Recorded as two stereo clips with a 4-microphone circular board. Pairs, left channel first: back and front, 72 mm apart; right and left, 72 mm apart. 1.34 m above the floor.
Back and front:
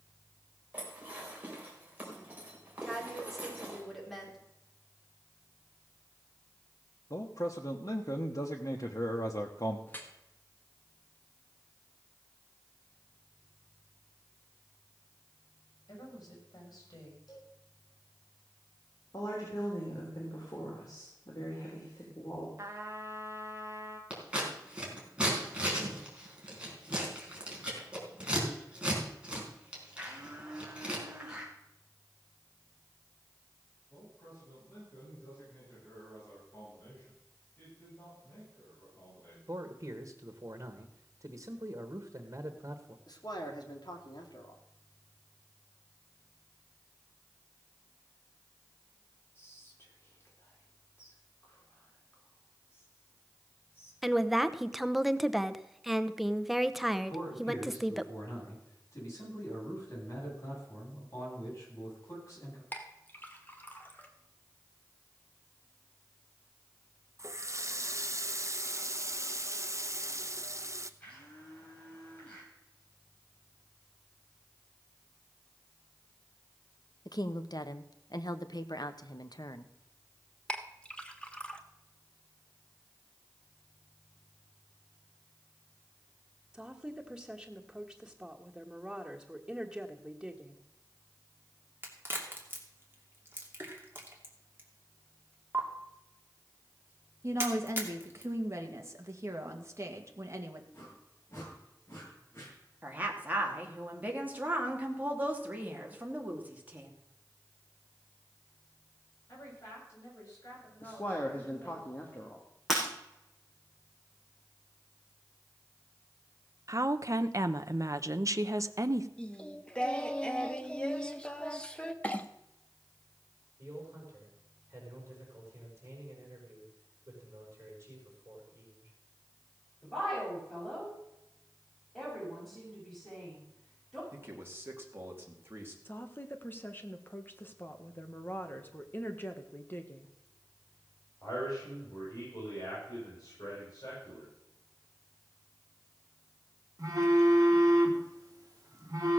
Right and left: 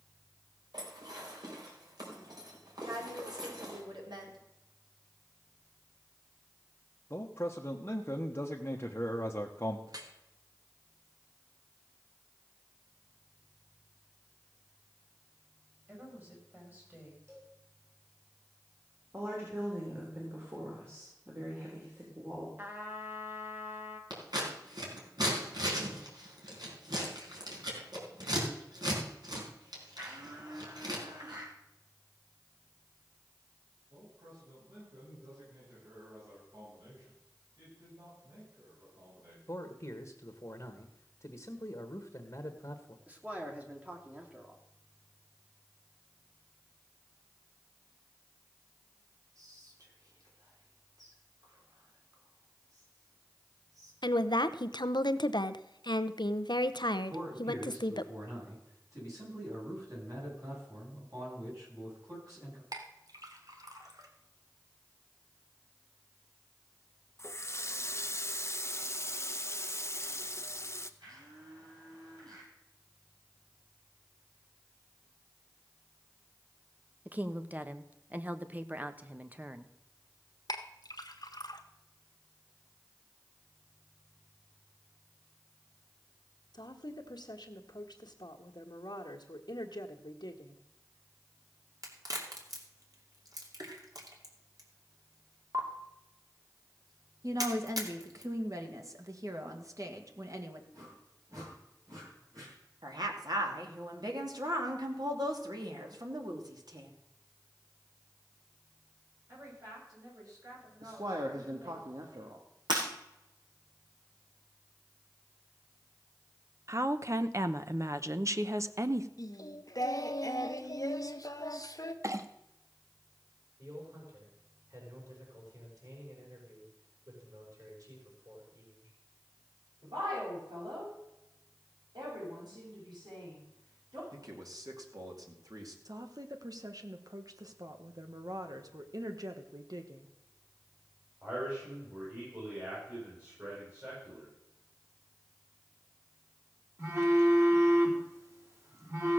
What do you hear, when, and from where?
0.7 s dishes clattering: 70° left, 4 m
2.8 s a woman speaking: 90° left, 4.5 m
7.1 s a man speaking: 145° right, 1.1 m
9.9 s dripping: 115° left, 1.7 m
15.9 s a woman speaking: 155° left, 5.5 m
17.3 s a cowbell: 145° left, 6.5 m
19.1 s a woman speaking: 145° left, 3.5 m
22.6 s a trumpet: 40° left, 1.9 m
24.1 s scissors: 75° left, 4 m
30.0 s a blender: 80° left, 5 m
33.9 s a man speaking: 125° left, 10 m
39.5 s a man speaking: 45° right, 1.3 m
43.1 s a man speaking: 160° left, 2.5 m
49.4 s whispering: 125° left, 5 m
54.0 s a woman speaking: 90° right, 0.7 m
57.1 s a man speaking: 130° left, 9.5 m
62.7 s a clink: 115° left, 2 m
67.2 s a running tap: 45° right, 0.7 m
71.0 s a blender: 110° left, 9.5 m
77.0 s a woman speaking: 155° left, 0.9 m
80.5 s a clink: 105° right, 1.4 m
86.5 s a woman speaking: 80° right, 1.6 m
91.8 s a crack: 60° left, 2.5 m
97.2 s a woman speaking: 50° left, 1.9 m
100.7 s a whoosh: 125° left, 8 m
102.8 s a woman speaking: 65° left, 2.5 m
109.3 s a woman speaking: 130° left, 8.5 m
110.8 s a man speaking: 115° left, 1.7 m
112.7 s breaking glass: 85° left, 5.5 m
116.7 s a woman speaking: 45° left, 0.8 m
119.2 s singing: 105° right, 0.9 m
122.0 s a clink: 115° left, 1.0 m
123.6 s a man speaking: 55° left, 5.5 m
129.8 s a woman speaking: 100° left, 7 m
134.1 s a man speaking: 55° left, 2.5 m
135.8 s a woman speaking: 120° left, 1.5 m
141.2 s a man speaking: 145° left, 8 m
146.8 s a phone buzzing: 40° left, 3 m